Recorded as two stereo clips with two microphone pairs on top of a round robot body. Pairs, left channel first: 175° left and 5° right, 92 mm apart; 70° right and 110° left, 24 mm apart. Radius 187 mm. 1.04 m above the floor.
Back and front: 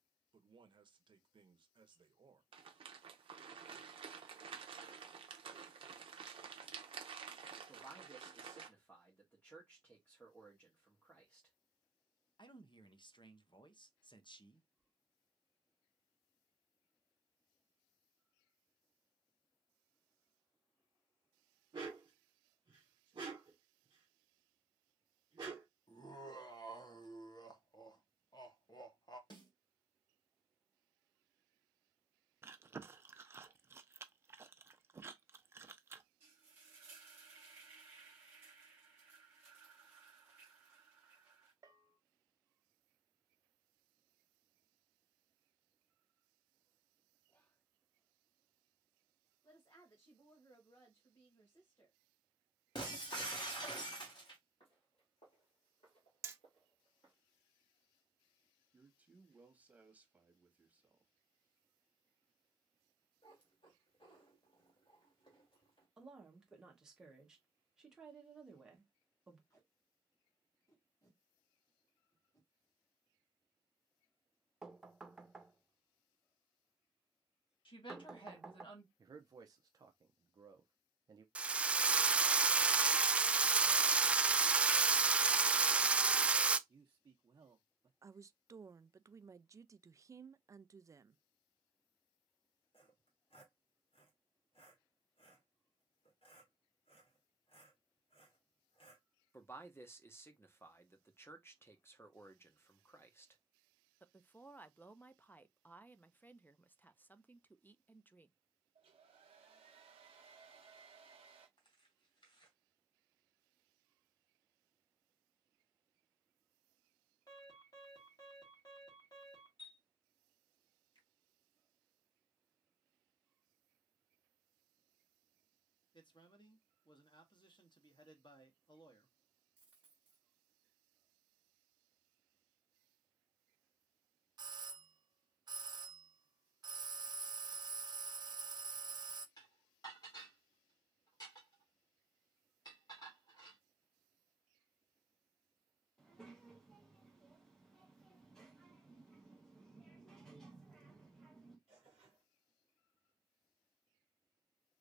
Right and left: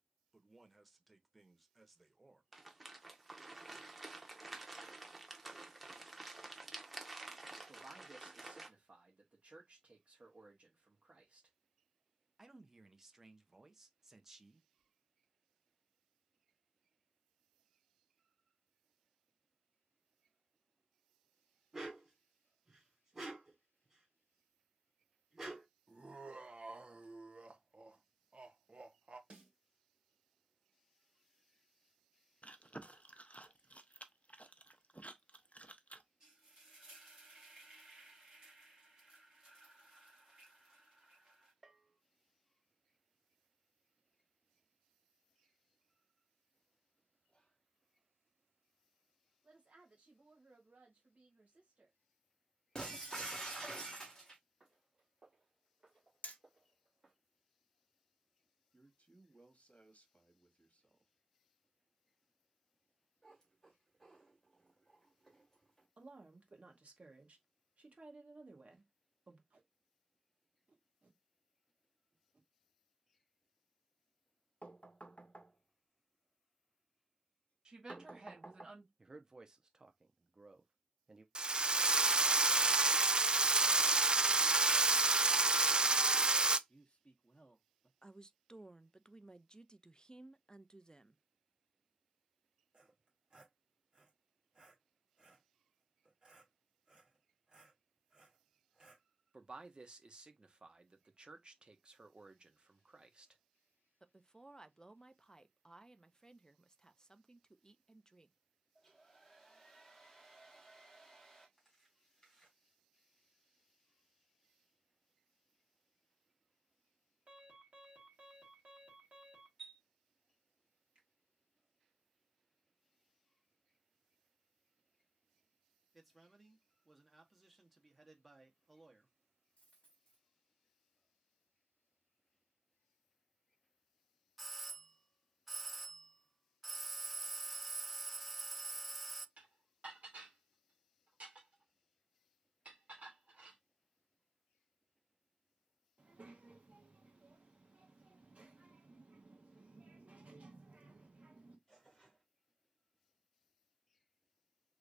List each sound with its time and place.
0.3 s a man speaking: 15° left, 0.9 m
2.5 s a rattle: 20° left, 0.7 m
7.7 s a man speaking: 110° left, 1.6 m
12.4 s a man speaking: 175° left, 0.9 m
14.8 s a whoosh: 55° left, 1.3 m
21.7 s a dog barking: 30° left, 1.2 m
25.9 s laughter: 140° left, 1.0 m
29.3 s a snare drum: 130° left, 2.5 m
32.4 s chewing: 75° right, 0.6 m
36.2 s frying: 55° left, 0.6 m
41.6 s a bell: 35° left, 0.9 m
47.3 s whispering: 125° right, 0.8 m
49.4 s a woman speaking: 125° left, 1.3 m
52.8 s breaking glass: 145° right, 0.8 m
54.6 s footsteps: 145° left, 2 m; by 57.1 s 95° right, 1.0 m
56.2 s hammering: 70° right, 0.7 m
58.7 s a man speaking: 80° right, 1.1 m
63.2 s a cat meowing: 155° right, 1.5 m
66.0 s a woman speaking: 80° left, 1.0 m
69.5 s tape being pulled: 115° left, 1.3 m
74.6 s knocking: 95° right, 0.9 m
77.7 s a woman speaking: 160° left, 1.9 m
79.0 s a man speaking: 45° left, 0.6 m
81.3 s a drill: 75° left, 0.5 m
86.7 s a man speaking: 50° right, 0.8 m
88.0 s a woman speaking: 45° right, 0.5 m
92.7 s sawing: 160° left, 1.7 m
99.3 s a man speaking: 130° left, 1.1 m
104.0 s a woman speaking: 135° right, 0.6 m
108.8 s a hair dryer: 5° left, 0.6 m
111.6 s tearing paper: 155° right, 1.9 m
117.3 s an alarm: 125° left, 1.9 m
119.6 s a chime: 160° right, 2 m
121.0 s a finger snap: 145° left, 2 m
125.9 s a man speaking: 170° right, 1.3 m
129.6 s a dropped coin: 75° right, 0.9 m
134.4 s a doorbell: 20° left, 0.6 m
139.4 s dishes clattering: 130° left, 2 m
146.0 s a child speaking: 90° left, 1.2 m
151.7 s tearing paper: 5° left, 1.0 m